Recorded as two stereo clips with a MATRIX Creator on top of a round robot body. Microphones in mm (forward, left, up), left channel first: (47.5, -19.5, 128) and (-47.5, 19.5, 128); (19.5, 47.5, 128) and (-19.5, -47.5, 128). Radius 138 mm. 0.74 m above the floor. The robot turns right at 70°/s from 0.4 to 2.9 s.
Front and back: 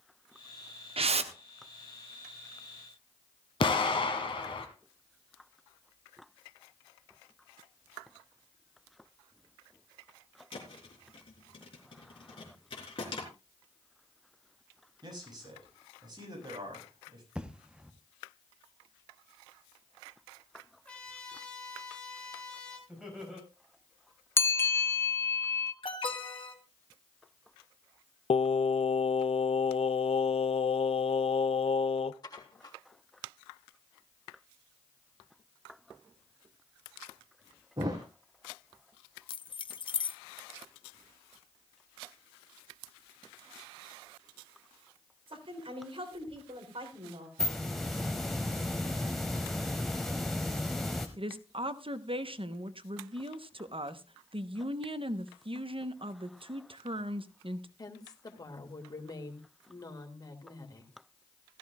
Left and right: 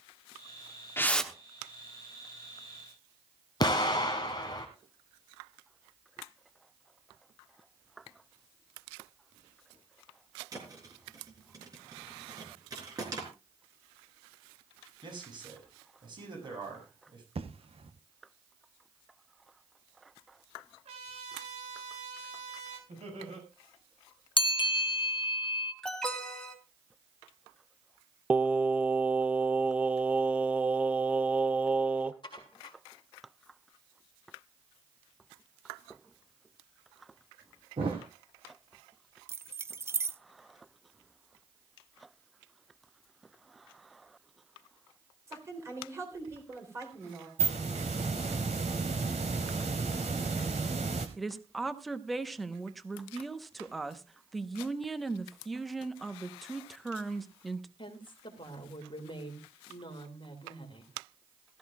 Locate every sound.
1.0 s a whoosh: 135° left, 1.1 m; by 1.3 s 160° left, 1.1 m
3.6 s an explosion: 15° left, 1.2 m
10.5 s a thud: 60° right, 4 m
15.0 s a man speaking: 155° right, 7.5 m
17.4 s an explosion: 120° right, 1.2 m
20.9 s a trumpet: 100° right, 4 m
22.9 s laughter: 120° right, 6.5 m
24.4 s a bell: 40° left, 0.9 m
25.8 s an alarm: 15° right, 3 m
28.3 s singing: 35° right, 0.6 m
32.2 s dishes clattering: 25° left, 3 m
37.8 s a thud: 150° right, 2.5 m
39.3 s keys jangling: 50° right, 0.6 m
45.3 s a woman speaking: 175° right, 4 m
47.4 s a hiss: 110° right, 0.6 m
51.2 s a woman speaking: 155° left, 1.2 m
57.8 s a woman speaking: 30° left, 2.5 m